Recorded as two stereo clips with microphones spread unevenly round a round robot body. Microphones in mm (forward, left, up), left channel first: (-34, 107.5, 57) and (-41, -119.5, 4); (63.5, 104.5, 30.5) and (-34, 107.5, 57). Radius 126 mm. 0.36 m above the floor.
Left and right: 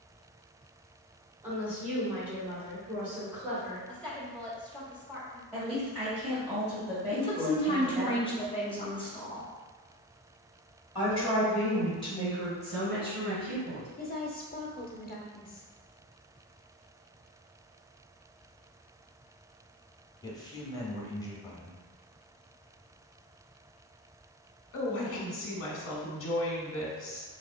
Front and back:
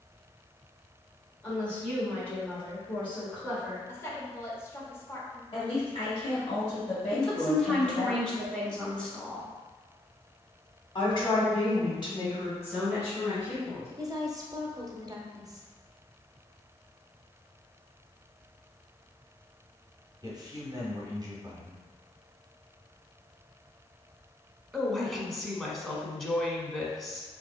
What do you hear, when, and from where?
1.4 s a woman speaking: 35° right, 1.5 m
3.9 s a woman speaking: 10° right, 1.0 m
5.5 s a woman speaking: 15° right, 1.7 m
7.1 s a woman speaking: 20° left, 1.1 m
10.9 s a woman speaking: 15° left, 1.7 m
12.6 s a woman speaking: 90° right, 1.7 m
14.0 s a woman speaking: 130° left, 0.9 m
20.2 s a man speaking: 170° left, 1.0 m
24.7 s a woman speaking: 70° left, 1.1 m